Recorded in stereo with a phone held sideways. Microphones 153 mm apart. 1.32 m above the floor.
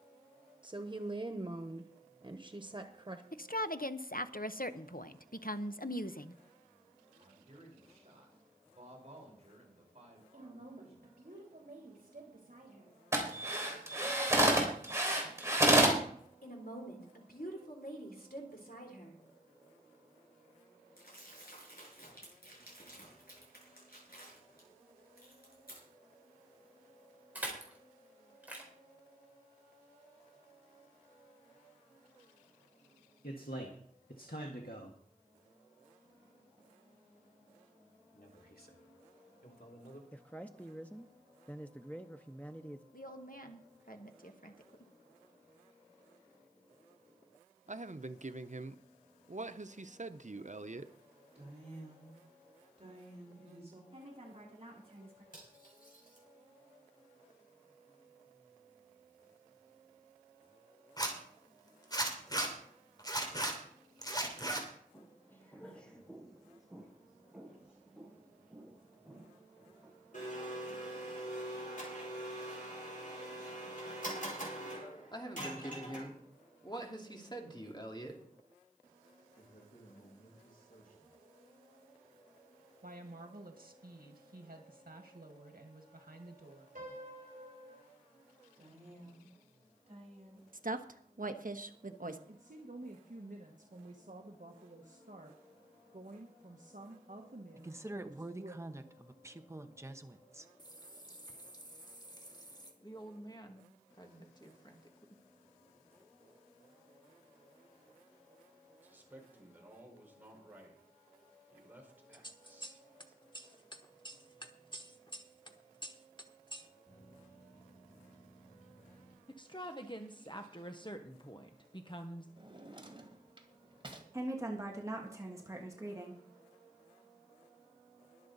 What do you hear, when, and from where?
0.6 s a woman speaking: 30° right (ahead or behind), 0.9 m
3.3 s a woman speaking: 70° left (ahead or behind), 0.7 m
7.2 s a man speaking: 45° right (ahead or behind), 4.5 m
10.3 s a woman speaking: 65° right (ahead or behind), 3 m
13.1 s a drill: 20° right (ahead or behind), 3.5 m
16.4 s a woman speaking: 75° left (ahead or behind), 3.5 m
21.0 s crumpling: 85° left, 8 m
27.4 s crushing: 10° right (ahead or behind), 4.5 m
33.2 s a man speaking: 85° left, 1.6 m
38.1 s a man speaking: 85° left, 3 m
40.1 s a man speaking: 10° left (ahead or behind), 0.7 m
42.9 s a woman speaking: 65° left (ahead or behind), 1.6 m
47.7 s a man speaking: 55° right (ahead or behind), 0.7 m
51.4 s a woman speaking: 45° right (ahead or behind), 4 m
53.9 s a woman speaking: 40° right (ahead or behind), 9.5 m
55.3 s cutlery clinking: 70° left (ahead or behind), 5 m
61.0 s a zipper: 25° left (ahead or behind), 3 m
64.9 s footsteps: 20° left (ahead or behind), 1.9 m; by 70.1 s 10° right (ahead or behind), 7.5 m
70.1 s a blender: 60° left (ahead or behind), 5 m
75.1 s a man speaking: 30° left (ahead or behind), 2.5 m
79.3 s a man speaking: 75° left (ahead or behind), 7.5 m
82.8 s a woman speaking: 80° right, 1.5 m
86.8 s a piano: 65° right (ahead or behind), 4 m
88.6 s a woman speaking: 45° right (ahead or behind), 9.5 m
90.5 s a woman speaking: 65° right (ahead or behind), 1.1 m
92.3 s a woman speaking: 60° right (ahead or behind), 1.4 m
97.6 s a woman speaking: 20° right (ahead or behind), 1.1 m
100.6 s a running tap: 25° left (ahead or behind), 1.6 m
102.8 s a woman speaking: 30° left (ahead or behind), 2 m
108.8 s a man speaking: 15° right (ahead or behind), 4.5 m
112.1 s scissors: 30° left (ahead or behind), 1.0 m
116.9 s a microwave: 55° left (ahead or behind), 6.5 m
119.3 s a woman speaking: 30° left (ahead or behind), 0.8 m
122.4 s a drawer: 35° right (ahead or behind), 2.0 m
124.1 s a woman speaking: 20° right (ahead or behind), 1.6 m